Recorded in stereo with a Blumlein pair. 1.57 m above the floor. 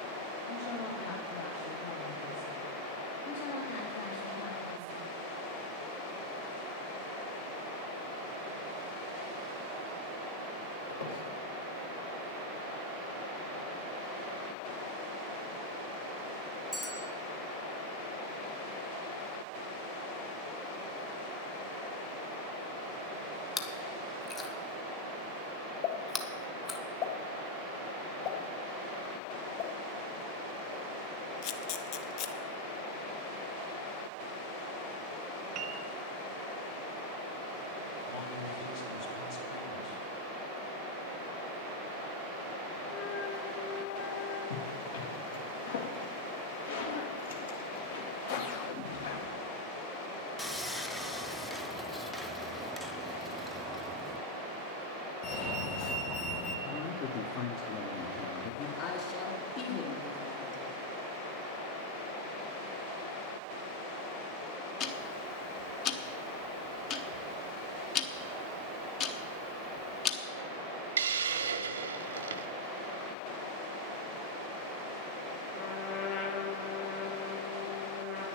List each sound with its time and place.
0.5 s a woman speaking: 45° left, 1.8 m
3.2 s a woman speaking: 60° left, 2.5 m
10.9 s a squeak: 70° left, 3 m
16.7 s a bell: straight ahead, 1.1 m
23.6 s chewing: 20° left, 1.2 m
25.8 s a pop: 50° left, 3 m
31.4 s a camera shutter: 45° left, 0.8 m
35.5 s a piano: 35° right, 0.8 m
38.1 s a man speaking: 55° left, 3.5 m
42.9 s a flute: 35° left, 2.5 m
44.5 s a zipper: 65° left, 1.6 m
48.3 s a whoosh: 45° left, 1.2 m
50.4 s sawing: straight ahead, 0.7 m
55.2 s a fire alarm: 45° left, 3.5 m
56.6 s a man speaking: 40° left, 1.2 m
58.8 s a woman speaking: 35° left, 3 m
64.8 s ticking: 35° left, 1.0 m
71.0 s a hiss: 65° right, 0.6 m
75.5 s a trumpet: 35° left, 3 m